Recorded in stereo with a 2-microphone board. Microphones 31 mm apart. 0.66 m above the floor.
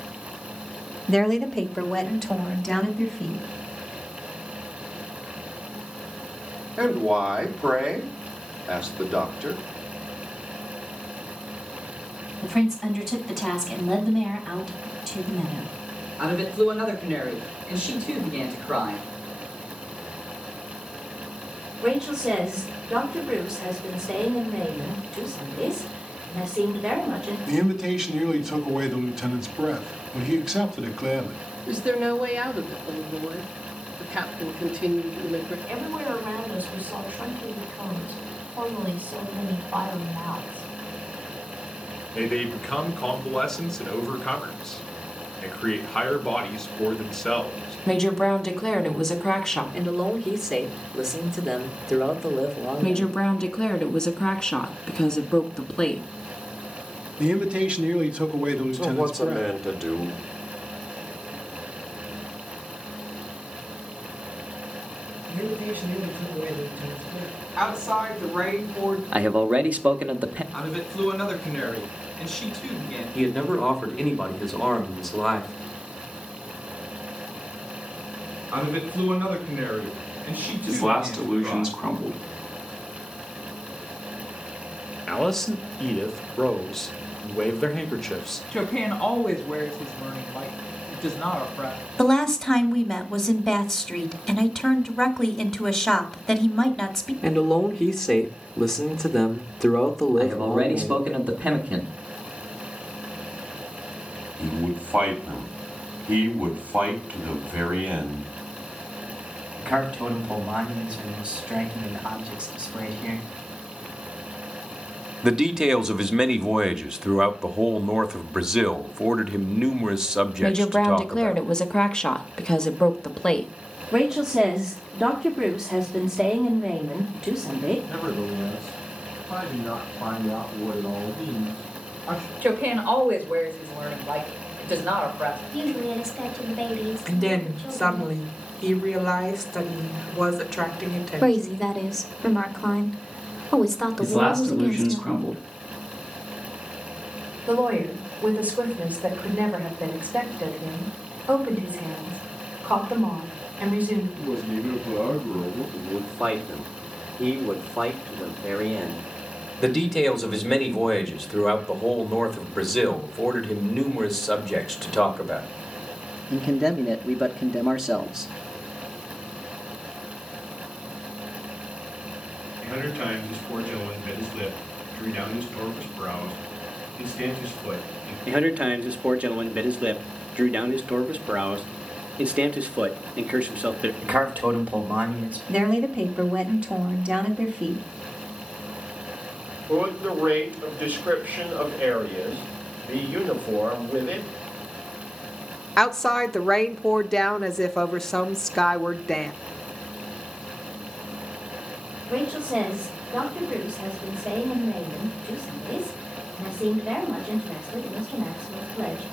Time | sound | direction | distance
1.1 | a woman speaking | 5° left (ahead or behind) | 0.7 m
6.8 | a man speaking | 30° right (ahead or behind) | 1.9 m
12.4 | a woman speaking | 10° right (ahead or behind) | 5 m
16.2 | a man speaking | 30° right (ahead or behind) | 6 m
21.8 | a woman speaking | 20° right (ahead or behind) | 2.5 m
27.5 | a man speaking | 15° right (ahead or behind) | 1.2 m
31.7 | a woman speaking | 35° right (ahead or behind) | 1.5 m
35.7 | a woman speaking | 70° right (ahead or behind) | 4 m
42.1 | a man speaking | 15° left (ahead or behind) | 2 m
47.9 | a woman speaking | 10° left (ahead or behind) | 1.9 m
49.7 | a man speaking | 10° right (ahead or behind) | 1.5 m
52.8 | a woman speaking | 25° left (ahead or behind) | 1.3 m
57.2 | a man speaking | 40° right (ahead or behind) | 1.1 m
58.7 | a man speaking | 10° right (ahead or behind) | 1.5 m
65.3 | a man speaking | 80° right | 4 m
67.6 | a woman speaking | 25° right (ahead or behind) | 5.5 m
69.1 | a man speaking | 45° right (ahead or behind) | 0.8 m
70.5 | a man speaking | 5° left (ahead or behind) | 3 m
73.2 | a man speaking | 5° left (ahead or behind) | 1.1 m
78.5 | a man speaking | 75° right (ahead or behind) | 3 m
80.7 | a man speaking | 20° right (ahead or behind) | 4.5 m
85.1 | a man speaking | 10° left (ahead or behind) | 0.8 m
88.5 | a woman speaking | 20° left (ahead or behind) | 1.3 m
92.0 | a woman speaking | 5° left (ahead or behind) | 0.9 m
97.2 | a man speaking | 5° left (ahead or behind) | 0.7 m
100.2 | a man speaking | 50° right (ahead or behind) | 1.5 m
104.4 | a man speaking | 65° right (ahead or behind) | 4 m
109.6 | a man speaking | 40° right (ahead or behind) | 4.5 m
115.2 | a man speaking | 20° right (ahead or behind) | 0.7 m
120.4 | a woman speaking | 30° left (ahead or behind) | 0.6 m
123.9 | a woman speaking | 20° right (ahead or behind) | 1.2 m
127.9 | a man speaking | 10° left (ahead or behind) | 4.5 m
132.4 | a woman speaking | 70° right (ahead or behind) | 2.5 m
135.5 | a woman speaking | 10° right (ahead or behind) | 3.5 m
137.1 | a woman speaking | 5° right (ahead or behind) | 1.9 m
141.2 | a woman speaking | 5° left (ahead or behind) | 1.2 m
144.0 | a man speaking | 5° left (ahead or behind) | 4.5 m
147.5 | a woman speaking | 60° right (ahead or behind) | 3.5 m
154.2 | a man speaking | centre (ahead or behind) | 4 m
155.7 | a man speaking | 30° right (ahead or behind) | 1.4 m
159.6 | a man speaking | 5° right (ahead or behind) | 1.8 m
166.3 | a man speaking | 10° right (ahead or behind) | 0.6 m
172.6 | a man speaking | 40° right (ahead or behind) | 5.5 m
178.3 | a man speaking | 40° right (ahead or behind) | 0.8 m
184.0 | a man speaking | 55° right (ahead or behind) | 1.8 m
185.5 | a woman speaking | 45° right (ahead or behind) | 1.5 m
189.7 | a man speaking | 65° right (ahead or behind) | 2.5 m
195.8 | a woman speaking | 15° left (ahead or behind) | 0.6 m
202.1 | a woman speaking | 30° right (ahead or behind) | 3 m